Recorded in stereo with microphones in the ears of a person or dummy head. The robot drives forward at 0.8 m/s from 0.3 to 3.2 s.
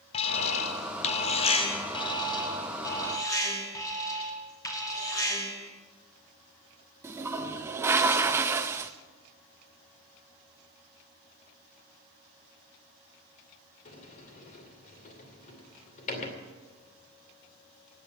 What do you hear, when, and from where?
0.1 s an alarm: 35° left (ahead or behind), 1.3 m; by 5.7 s 20° left (ahead or behind), 2.5 m
7.0 s a toilet flushing: 10° right (ahead or behind), 0.6 m
13.8 s a sliding door: 40° left (ahead or behind), 2.5 m